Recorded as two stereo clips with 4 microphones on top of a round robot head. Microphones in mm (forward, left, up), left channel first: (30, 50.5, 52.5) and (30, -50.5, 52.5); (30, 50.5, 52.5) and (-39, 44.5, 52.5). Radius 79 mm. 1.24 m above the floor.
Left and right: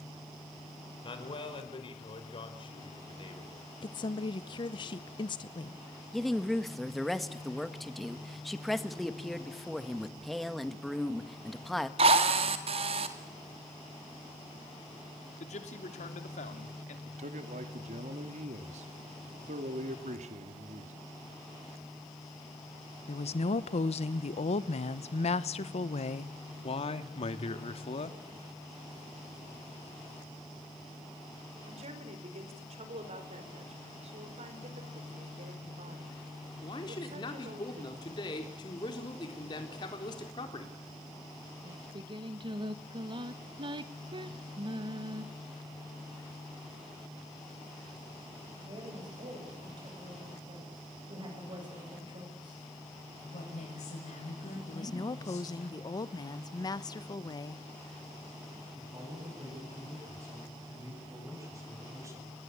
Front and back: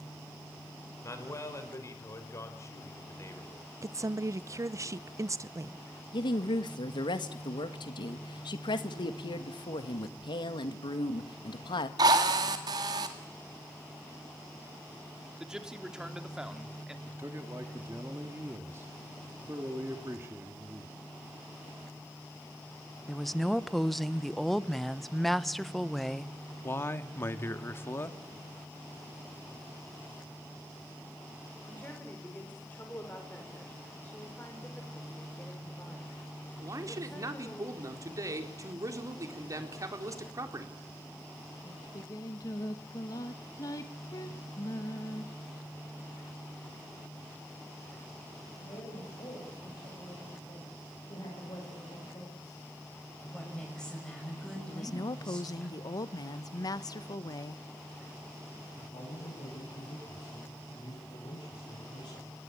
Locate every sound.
1.0 s a man speaking: 50° left, 5 m
3.8 s a woman speaking: 140° left, 0.7 m
6.1 s a woman speaking: straight ahead, 1.9 m
12.0 s a drill: 130° right, 2.0 m
15.4 s a man speaking: 105° left, 3 m
17.1 s a man speaking: 110° right, 2.5 m
23.1 s a woman speaking: 90° left, 1.3 m
26.6 s a man speaking: 60° left, 2 m
31.6 s a woman speaking: 70° right, 5 m
36.6 s a man speaking: 145° left, 3.5 m
41.6 s singing: 45° right, 1.4 m
48.6 s a woman speaking: 45° right, 8 m
53.3 s a woman speaking: 85° left, 5.5 m
54.7 s a woman speaking: 35° left, 0.9 m
58.7 s a man speaking: 30° right, 9 m